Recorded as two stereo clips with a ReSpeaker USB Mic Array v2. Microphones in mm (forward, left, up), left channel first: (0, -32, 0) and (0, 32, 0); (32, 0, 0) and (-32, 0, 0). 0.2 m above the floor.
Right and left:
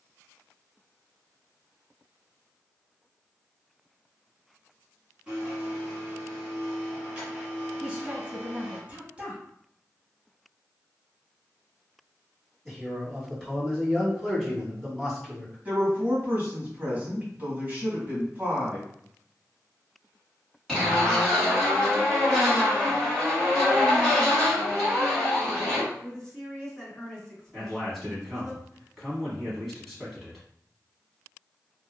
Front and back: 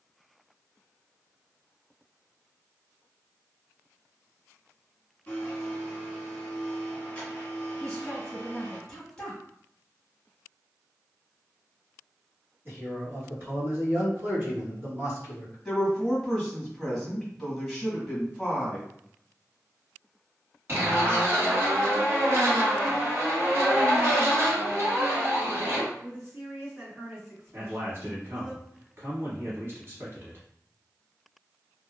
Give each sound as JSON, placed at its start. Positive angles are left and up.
{"t": 5.3, "sound": "a blender", "azimuth_deg": 40, "distance_m": 1.3}
{"t": 7.8, "sound": "a woman speaking", "azimuth_deg": 60, "distance_m": 1.1}
{"t": 12.7, "sound": "a man speaking", "azimuth_deg": -175, "distance_m": 1.6}
{"t": 15.7, "sound": "a woman speaking", "azimuth_deg": 90, "distance_m": 1.4}
{"t": 20.7, "sound": "a zipper", "azimuth_deg": -175, "distance_m": 1.9}
{"t": 26.0, "sound": "a woman speaking", "azimuth_deg": -155, "distance_m": 2.0}
{"t": 27.5, "sound": "a man speaking", "azimuth_deg": 180, "distance_m": 1.3}